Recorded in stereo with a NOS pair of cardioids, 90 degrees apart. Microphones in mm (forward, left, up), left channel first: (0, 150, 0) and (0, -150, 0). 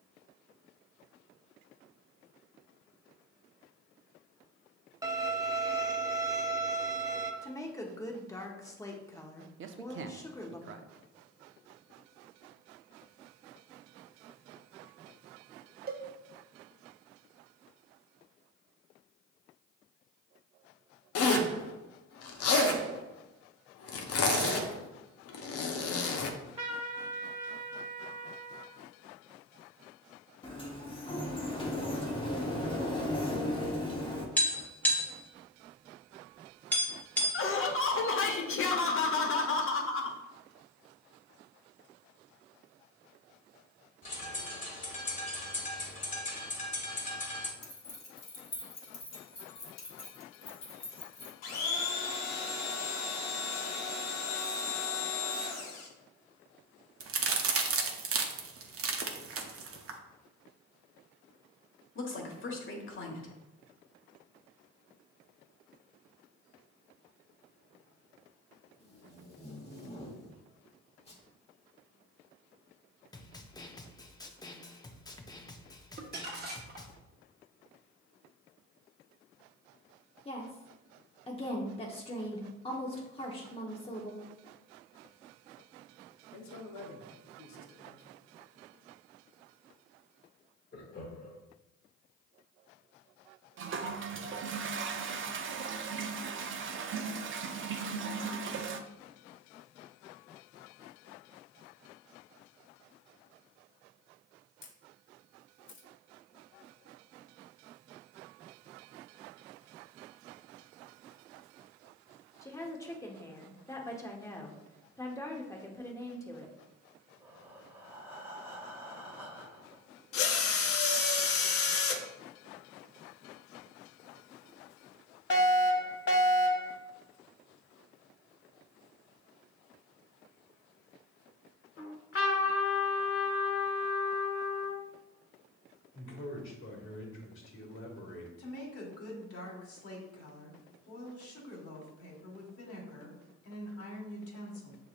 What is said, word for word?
To make a good dark slate color, yes, we can. Sugar looker. Looks like a first-rate climate. Yes. Again, that strained, almost harsh monosyllable. It's all right. She has a trick in hand, that much I know, but I'm darned if I can put a name to it. Encouraged by her interest, he elaborated. To make a good dark slate color, boil sugar loaf paper with vinegar in an iron utensil.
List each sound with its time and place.
5.0 s a violin: 10° right, 0.6 m
7.4 s a woman speaking: 10° left, 0.9 m
9.6 s a man speaking: 45° right, 0.6 m
15.9 s a cowbell: 35° right, 0.7 m
21.1 s a zipper: 60° left, 0.7 m
26.3 s a trumpet: 20° right, 1.4 m
30.4 s a sliding door: 20° left, 1.0 m
34.4 s tapping: 5° left, 1.2 m
37.3 s laughter: 45° left, 1.0 m
44.0 s a bird: 25° left, 1.5 m
47.6 s keys jangling: 50° left, 1.7 m
51.4 s a blender: 70° left, 1.1 m
57.0 s a crack: 50° right, 0.8 m
62.0 s a woman speaking: 45° left, 1.4 m
68.8 s tape being pulled: 20° left, 1.1 m
73.1 s a snare drum: 15° left, 0.5 m
76.0 s crumpling: 35° right, 1.2 m
80.2 s a woman speaking: 20° left, 0.8 m
86.3 s a man speaking: 70° left, 1.0 m
90.7 s laughter: 30° left, 1.0 m
93.6 s a toilet flushing: 45° right, 0.5 m
104.6 s a camera shutter: 45° left, 0.8 m
112.4 s a woman speaking: 10° left, 0.9 m
117.2 s breathing: 10° right, 1.4 m
120.1 s a drill: 55° left, 0.5 m
125.3 s a fire alarm: 45° left, 1.3 m
131.8 s a trumpet: 50° left, 1.9 m
135.9 s a man speaking: 50° left, 1.6 m
138.4 s a woman speaking: 55° left, 1.6 m